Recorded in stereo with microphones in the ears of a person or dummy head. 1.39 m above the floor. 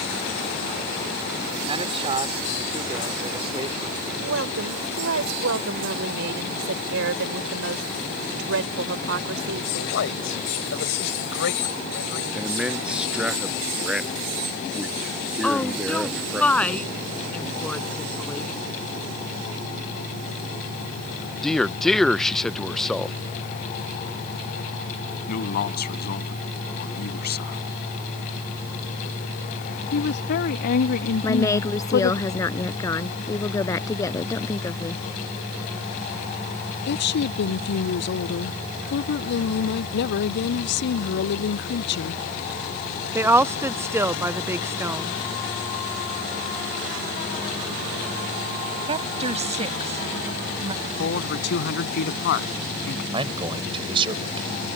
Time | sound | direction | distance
1.7 | a man speaking | 25° right (ahead or behind) | ?
4.1 | a woman speaking | 70° right (ahead or behind) | ?
9.7 | a man speaking | 70° left (ahead or behind) | ?
12.3 | a man speaking | centre (ahead or behind) | ?
15.4 | a woman speaking | 10° left (ahead or behind) | ?
21.4 | a man speaking | 5° left (ahead or behind) | ?
25.3 | a man speaking | 55° left (ahead or behind) | ?
29.9 | a woman speaking | 60° left (ahead or behind) | ?
31.2 | a woman speaking | 20° left (ahead or behind) | ?
36.9 | a woman speaking | 60° left (ahead or behind) | ?
43.1 | a woman speaking | 10° right (ahead or behind) | ?
48.9 | a woman speaking | 30° right (ahead or behind) | ?
50.8 | a man speaking | 65° left (ahead or behind) | ?
53.1 | a man speaking | 30° right (ahead or behind) | ?